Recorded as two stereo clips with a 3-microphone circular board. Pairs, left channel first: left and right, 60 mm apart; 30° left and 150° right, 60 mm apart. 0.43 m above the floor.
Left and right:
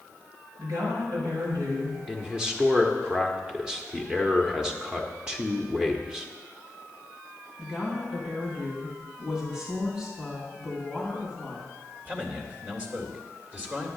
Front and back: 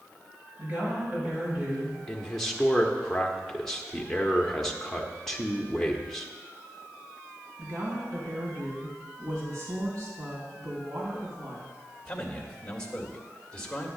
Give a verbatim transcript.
In historic practice, the error has cut two ways. The god of Eridu was the source of the water of life. Kamenev now spoke. Describe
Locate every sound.
0.6 s a woman speaking: 85° right, 5.5 m
2.1 s a man speaking: 35° right, 1.0 m
7.6 s a woman speaking: 170° right, 3 m
12.1 s a man speaking: 40° right, 1.7 m